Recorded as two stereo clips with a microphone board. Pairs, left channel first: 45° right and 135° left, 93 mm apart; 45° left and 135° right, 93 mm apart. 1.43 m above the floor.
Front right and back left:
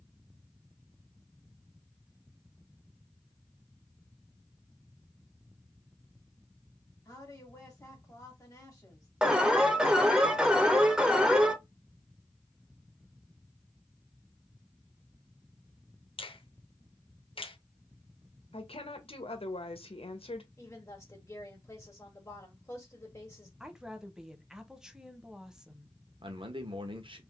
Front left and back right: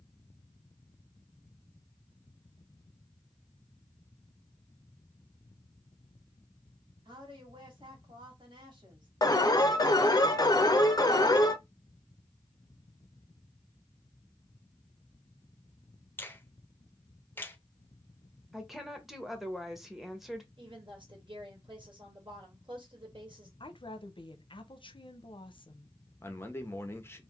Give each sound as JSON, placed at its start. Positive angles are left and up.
{"t": 7.0, "sound": "a woman speaking", "azimuth_deg": -100, "distance_m": 1.9}
{"t": 9.2, "sound": "an alarm", "azimuth_deg": 60, "distance_m": 0.6}
{"t": 16.2, "sound": "a finger snap", "azimuth_deg": -25, "distance_m": 0.6}
{"t": 18.5, "sound": "a woman speaking", "azimuth_deg": -50, "distance_m": 1.0}
{"t": 20.6, "sound": "a woman speaking", "azimuth_deg": -105, "distance_m": 1.9}
{"t": 23.6, "sound": "a woman speaking", "azimuth_deg": 55, "distance_m": 0.7}
{"t": 26.2, "sound": "a man speaking", "azimuth_deg": 110, "distance_m": 0.8}